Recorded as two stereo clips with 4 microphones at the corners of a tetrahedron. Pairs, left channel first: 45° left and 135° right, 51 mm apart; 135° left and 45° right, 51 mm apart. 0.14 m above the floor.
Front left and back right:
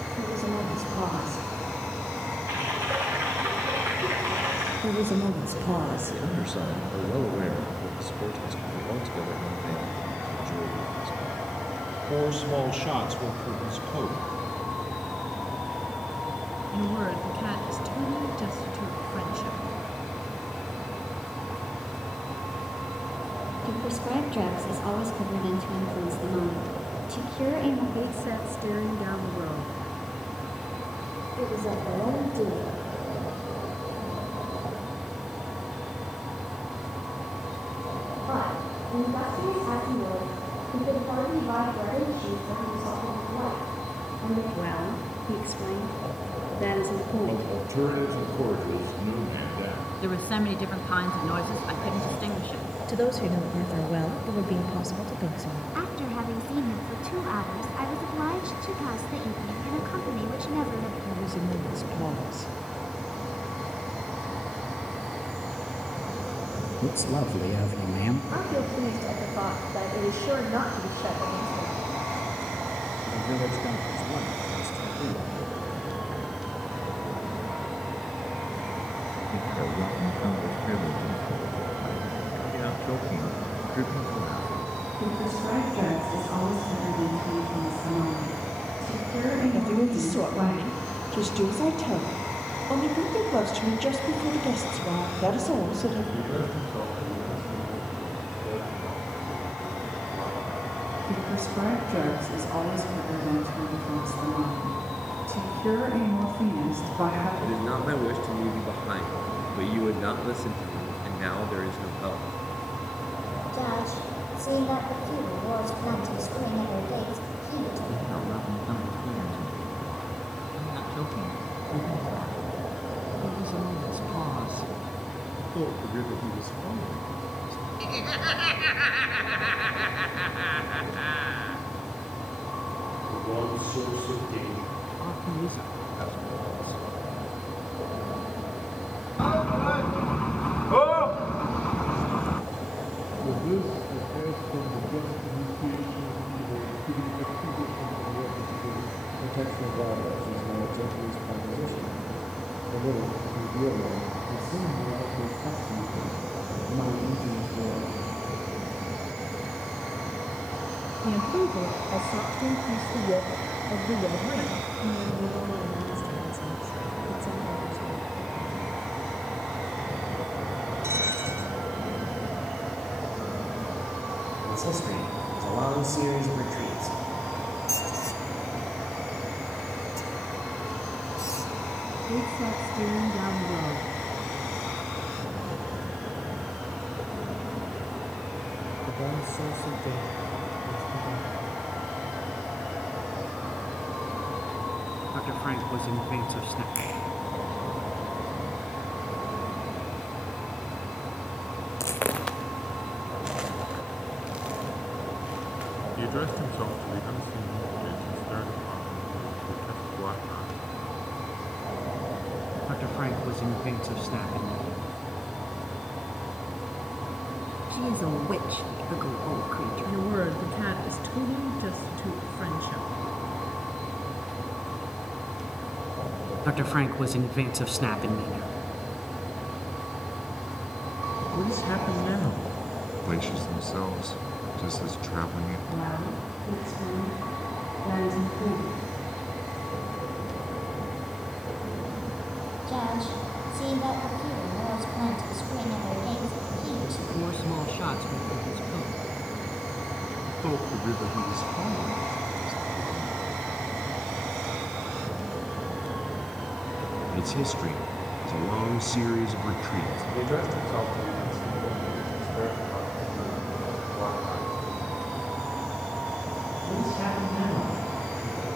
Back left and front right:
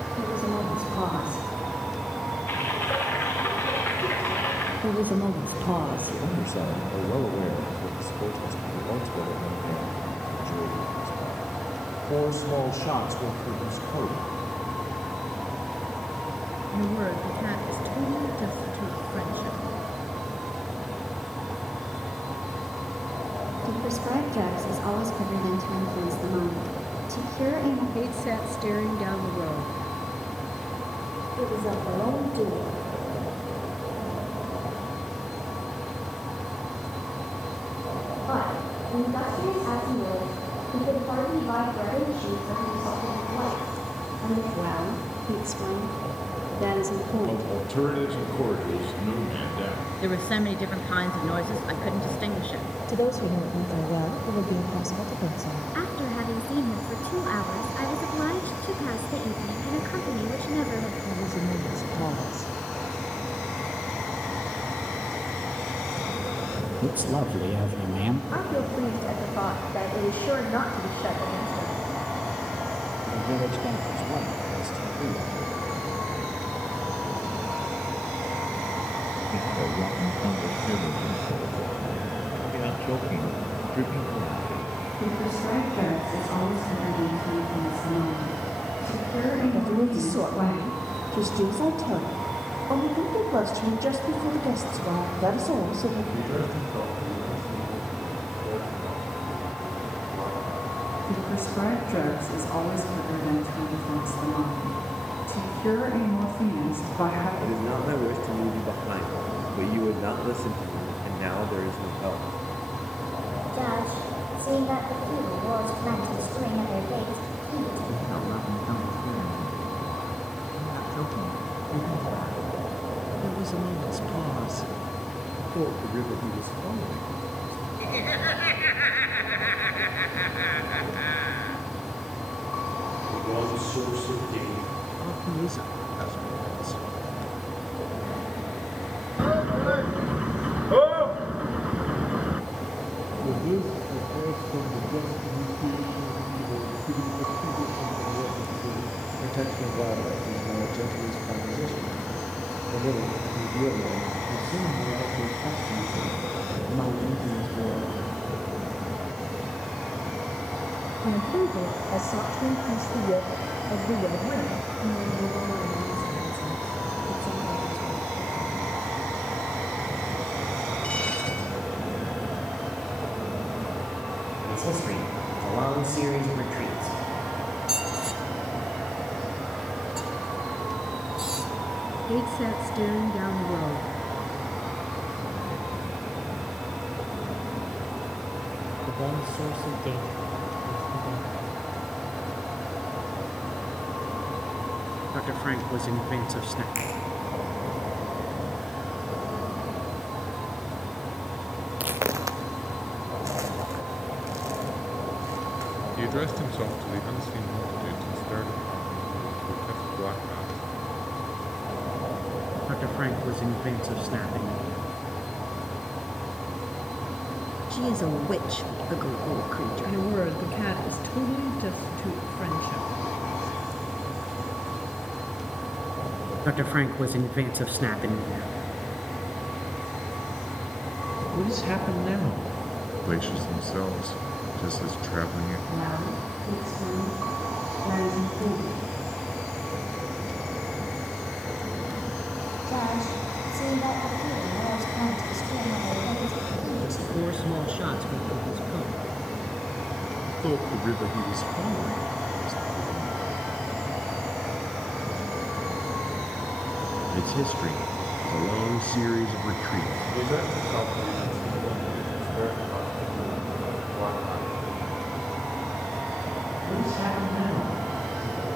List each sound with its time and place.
0.1 s a woman speaking: 110° right, 7 m
2.5 s typing on a keyboard: 165° right, 7 m
4.8 s a woman speaking: 95° right, 3 m
6.1 s a man speaking: 150° left, 3 m
12.1 s a man speaking: 150° left, 4 m
16.7 s a woman speaking: 65° right, 1.9 m
23.6 s a woman speaking: 60° right, 4.5 m
27.9 s a woman speaking: 140° right, 2.0 m
31.4 s a woman speaking: 90° right, 4.5 m
38.3 s a woman speaking: 155° right, 7 m
44.5 s a woman speaking: 5° right, 4 m
47.3 s a man speaking: 140° right, 4.5 m
50.0 s a woman speaking: 90° left, 1.4 m
52.9 s a woman speaking: 140° left, 3 m
55.7 s a woman speaking: 170° left, 1.3 m
61.0 s a woman speaking: 135° left, 2.5 m
66.8 s a man speaking: 15° left, 2.5 m
68.3 s a woman speaking: 160° right, 5 m
73.1 s a man speaking: 30° left, 3.5 m
79.3 s a man speaking: 85° left, 2.5 m
85.0 s a woman speaking: 155° right, 9 m
89.5 s a woman speaking: 40° right, 5 m
96.1 s a man speaking: 50° right, 6.5 m
101.1 s a woman speaking: 175° right, 7 m
107.4 s a man speaking: 50° right, 2.5 m
113.5 s a woman speaking: 10° left, 6.5 m
117.9 s a man speaking: 135° left, 4.5 m
123.2 s a woman speaking: 120° right, 1.5 m
125.4 s a man speaking: 10° right, 1.5 m
127.8 s laughter: 150° left, 2.5 m
133.1 s a man speaking: 70° right, 8 m
135.0 s a man speaking: 70° left, 1.3 m
139.2 s a shout: straight ahead, 1.1 m
143.2 s a man speaking: 10° right, 2.5 m
149.1 s a man speaking: 140° right, 5 m
154.3 s a man speaking: 155° right, 4 m
161.0 s a woman speaking: 125° left, 2.5 m
164.8 s a woman speaking: 155° right, 5.5 m
170.8 s a bell: 155° right, 1.7 m
174.4 s a man speaking: 115° right, 7 m
177.7 s a squeak: 40° left, 1.7 m
182.1 s a woman speaking: 140° right, 1.2 m
188.9 s a man speaking: 25° left, 2.5 m
195.1 s a man speaking: 75° left, 1.2 m
196.8 s a finger snap: 85° right, 7.5 m
201.8 s footsteps: 20° left, 0.6 m; by 207.0 s 70° right, 7 m
206.0 s a man speaking: 65° left, 1.3 m
212.7 s a man speaking: straight ahead, 1.2 m
217.7 s a woman speaking: 160° right, 1.4 m
219.8 s a woman speaking: 170° right, 2.5 m
226.4 s a man speaking: 50° right, 1.5 m
231.3 s a man speaking: 30° left, 2 m
233.1 s a man speaking: 100° left, 1.1 m
235.7 s a woman speaking: 35° right, 6 m
242.7 s a woman speaking: 145° left, 6 m
247.1 s a man speaking: 10° left, 1.2 m
250.3 s a man speaking: 170° right, 1.1 m
257.1 s a man speaking: 130° left, 1.5 m
260.1 s a man speaking: 50° right, 7.5 m
266.6 s a man speaking: 50° right, 9.5 m